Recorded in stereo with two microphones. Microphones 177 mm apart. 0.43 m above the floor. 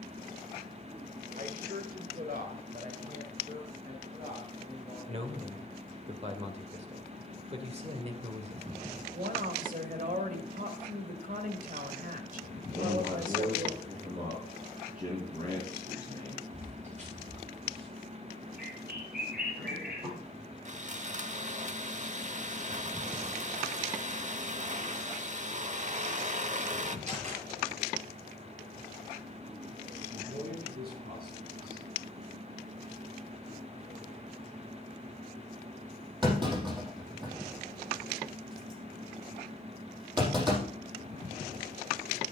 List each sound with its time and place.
1.4 s a woman speaking: 50° right (ahead or behind), 1.4 m; by 5.4 s 40° right (ahead or behind), 3.5 m
5.1 s a man speaking: 40° right (ahead or behind), 1.6 m
9.1 s a woman speaking: 50° right (ahead or behind), 1.7 m
12.7 s a man speaking: 55° right (ahead or behind), 4.5 m
16.5 s footsteps: 45° right (ahead or behind), 5.5 m; by 17.9 s 30° right (ahead or behind), 5.5 m
18.6 s a bird: 60° right (ahead or behind), 5 m
20.6 s sawing: 45° right (ahead or behind), 0.7 m
27.1 s a camera shutter: 40° right (ahead or behind), 6.5 m
30.1 s a man speaking: 65° right (ahead or behind), 4.5 m
36.2 s a clunk: 30° right (ahead or behind), 5 m